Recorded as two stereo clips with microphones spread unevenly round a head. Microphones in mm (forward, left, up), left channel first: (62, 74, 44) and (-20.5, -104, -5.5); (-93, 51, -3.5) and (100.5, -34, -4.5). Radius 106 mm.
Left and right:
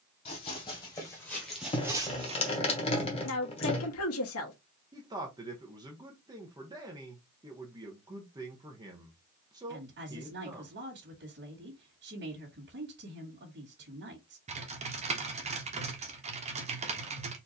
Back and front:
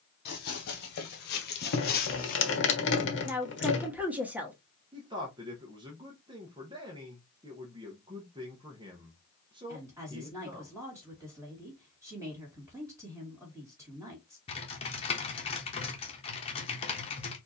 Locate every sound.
0.2 s running footsteps: 120° left, 2 m; by 2.6 s 165° right, 1.2 m
1.7 s dripping: 125° left, 1.4 m
3.2 s a woman speaking: 60° left, 1.2 m
4.9 s a man speaking: 80° right, 1.0 m
9.7 s a woman speaking: 100° right, 2 m
14.5 s typing on a keyboard: 145° right, 1.2 m